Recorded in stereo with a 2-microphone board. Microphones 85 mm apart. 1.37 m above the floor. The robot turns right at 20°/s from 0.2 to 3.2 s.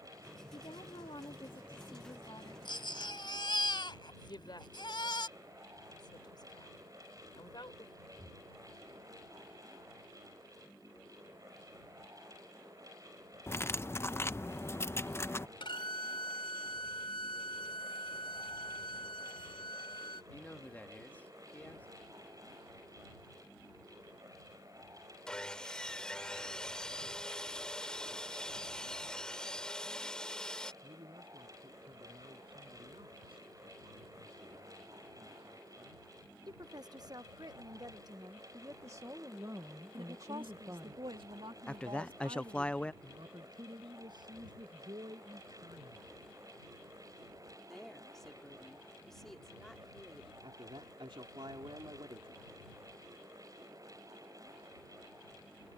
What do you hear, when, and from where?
0.5 s a woman speaking: 80° left; by 2.5 s 125° left
2.6 s a baby crying: 70° left (ahead or behind); by 5.3 s 65° left (ahead or behind)
4.3 s a woman speaking: 60° left (ahead or behind)
8.0 s breathing: 60° right (ahead or behind)
13.5 s cutlery clinking: 30° left (ahead or behind)
15.6 s a violin: 70° left (ahead or behind)
20.3 s a man speaking: 20° left (ahead or behind)
25.3 s sawing: 10° left (ahead or behind)
30.8 s a man speaking: 80° right
36.5 s a woman speaking: 50° right (ahead or behind)
38.5 s a woman speaking: 40° right (ahead or behind)
39.9 s a woman speaking: 85° right
41.7 s a man speaking: 10° left (ahead or behind)
43.0 s a man speaking: 60° right (ahead or behind)
47.7 s a woman speaking: 5° left (ahead or behind)
50.4 s a man speaking: 80° right